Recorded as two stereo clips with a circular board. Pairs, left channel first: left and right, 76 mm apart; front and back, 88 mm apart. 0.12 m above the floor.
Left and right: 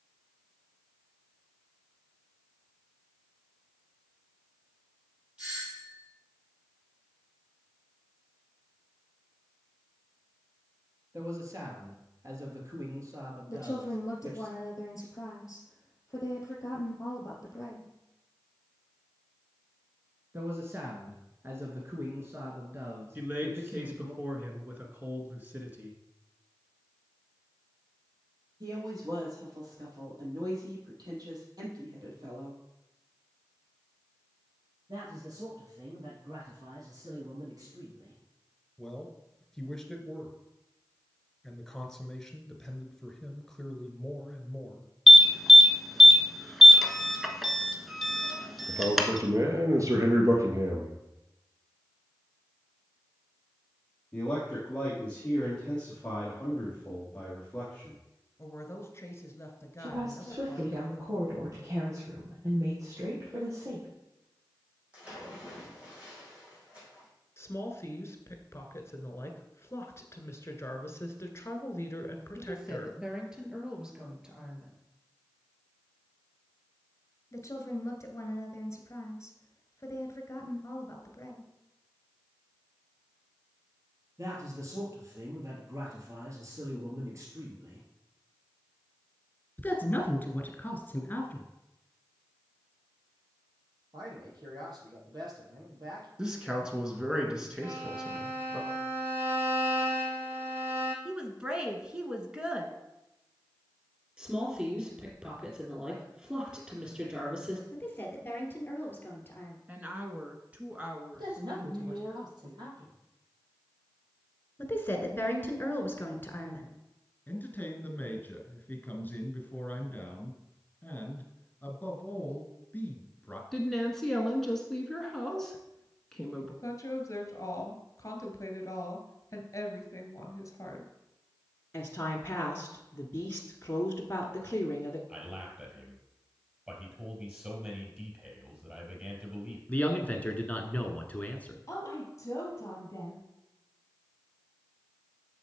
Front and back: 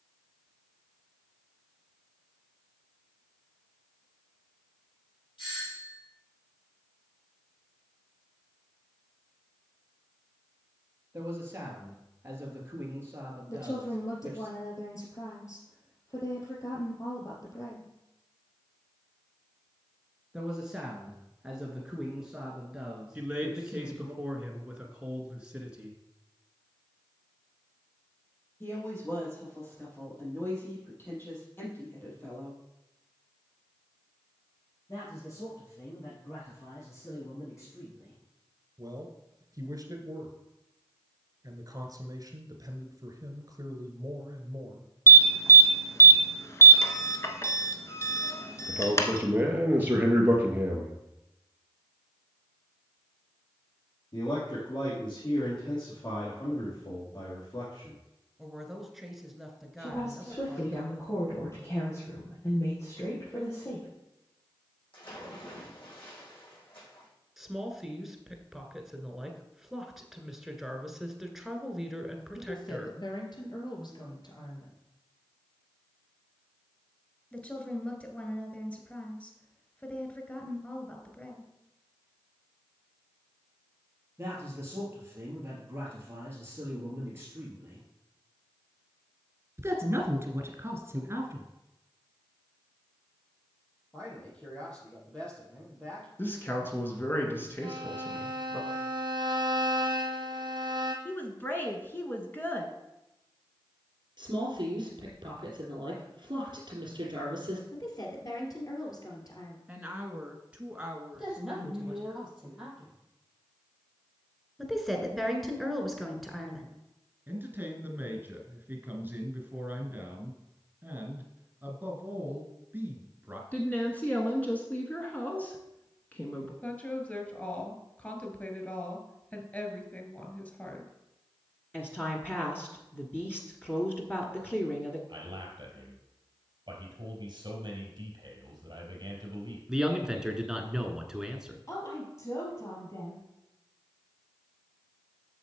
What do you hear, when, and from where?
5.4 s a doorbell: 15° right, 5 m
11.1 s a man speaking: 125° right, 2.5 m
13.5 s a woman speaking: 50° left, 3.5 m
20.3 s a man speaking: 105° right, 1.4 m
23.1 s a man speaking: 115° right, 1.5 m
28.6 s a woman speaking: 65° right, 4.5 m
34.9 s a man speaking: 55° right, 5 m
38.8 s a man speaking: 175° left, 1.5 m
45.1 s an alarm: straight ahead, 1.0 m
48.7 s a man speaking: 115° right, 1.9 m
54.1 s a man speaking: 15° left, 3 m
58.4 s a woman speaking: 95° left, 1.4 m
59.8 s a woman speaking: 50° right, 3 m
64.9 s a splash: 15° right, 5 m
67.4 s a woman speaking: 95° left, 1.2 m
72.3 s a woman speaking: 10° right, 2.5 m
77.3 s a woman speaking: 70° left, 1.6 m
84.2 s a man speaking: 125° right, 2.5 m
89.6 s a woman speaking: 140° left, 1.5 m
93.9 s a man speaking: 75° right, 3.5 m
96.2 s a man speaking: 20° right, 1.6 m
97.6 s a violin: 150° right, 1.4 m
101.0 s a woman speaking: 30° right, 1.4 m
104.2 s a woman speaking: 165° right, 3.5 m
107.7 s a woman speaking: 30° left, 2.5 m
109.7 s a woman speaking: 125° right, 1.1 m
111.1 s a woman speaking: 95° right, 4 m
114.6 s a woman speaking: 90° left, 1.4 m
117.3 s a man speaking: 130° left, 1.5 m
123.5 s a woman speaking: 20° left, 1.1 m
126.6 s a woman speaking: 65° left, 1.7 m
131.7 s a woman speaking: 55° left, 1.3 m
135.1 s a man speaking: 155° right, 3.5 m
139.7 s a man speaking: 110° left, 1.1 m
141.7 s a woman speaking: 50° left, 2.5 m